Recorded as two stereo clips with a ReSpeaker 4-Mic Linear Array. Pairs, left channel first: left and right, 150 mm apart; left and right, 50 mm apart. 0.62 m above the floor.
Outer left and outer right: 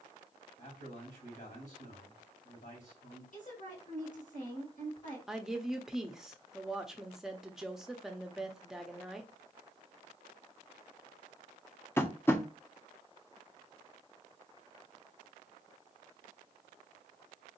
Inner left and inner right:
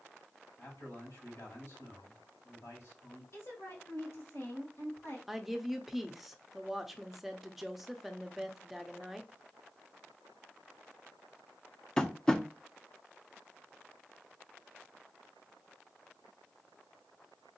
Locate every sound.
0.6 s a man speaking: 60° left (ahead or behind), 2.5 m
3.3 s a woman speaking: 60° left (ahead or behind), 2.5 m
5.3 s a woman speaking: 5° right (ahead or behind), 0.6 m
12.0 s tapping: 15° left (ahead or behind), 0.5 m